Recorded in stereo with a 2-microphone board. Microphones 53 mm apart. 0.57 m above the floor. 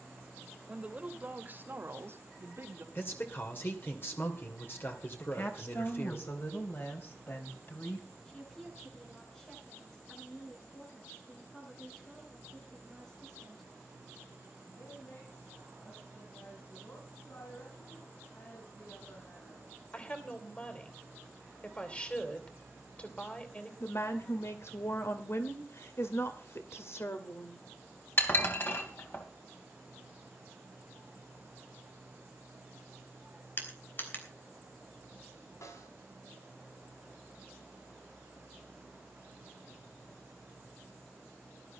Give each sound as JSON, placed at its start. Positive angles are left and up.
{"t": 0.7, "sound": "a woman speaking", "side_deg": -20, "distance_m": 2.5}
{"t": 3.0, "sound": "a man speaking", "side_deg": 45, "distance_m": 2.5}
{"t": 5.2, "sound": "a woman speaking", "side_deg": 50, "distance_m": 3.5}
{"t": 8.2, "sound": "a woman speaking", "side_deg": 10, "distance_m": 8.0}
{"t": 14.6, "sound": "a woman speaking", "side_deg": 65, "distance_m": 6.0}
{"t": 19.9, "sound": "a woman speaking", "side_deg": 25, "distance_m": 3.0}
{"t": 23.8, "sound": "a woman speaking", "side_deg": 60, "distance_m": 2.0}
{"t": 28.2, "sound": "dishes clattering", "side_deg": 45, "distance_m": 2.5}
{"t": 33.6, "sound": "crushing", "side_deg": 45, "distance_m": 3.0}
{"t": 35.6, "sound": "a snare drum", "side_deg": 75, "distance_m": 3.0}